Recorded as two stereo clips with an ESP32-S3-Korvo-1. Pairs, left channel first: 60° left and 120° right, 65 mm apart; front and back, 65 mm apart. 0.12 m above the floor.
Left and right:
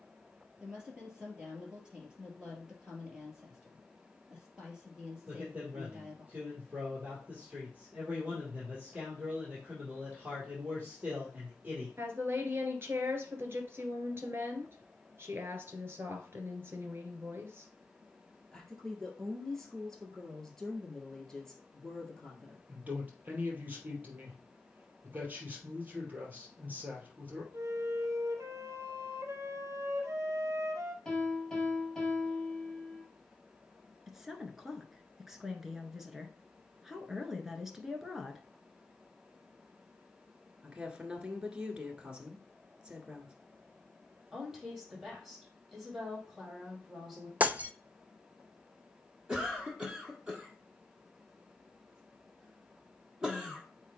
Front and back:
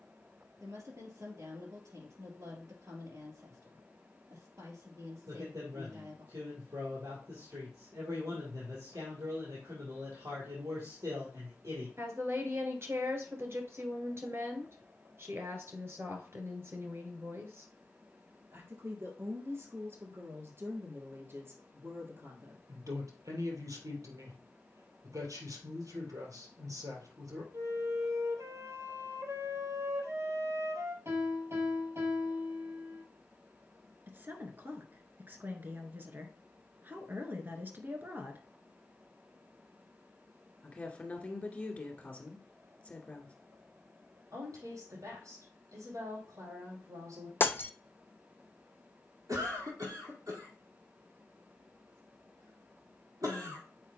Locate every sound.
0.6 s a woman speaking: 165° left, 3 m
5.3 s a man speaking: 175° left, 3 m
12.0 s a woman speaking: 155° right, 1.8 m
18.5 s a woman speaking: 140° left, 2 m
22.7 s a man speaking: straight behind, 2.5 m
27.5 s a flute: 150° right, 1.1 m
31.1 s a piano: 145° left, 3 m
34.1 s a woman speaking: 160° left, 1.3 m
40.6 s a woman speaking: 50° right, 1.5 m
44.3 s a woman speaking: 155° left, 4 m
47.4 s breaking glass: 55° right, 0.5 m
49.3 s a cough: 165° left, 3.5 m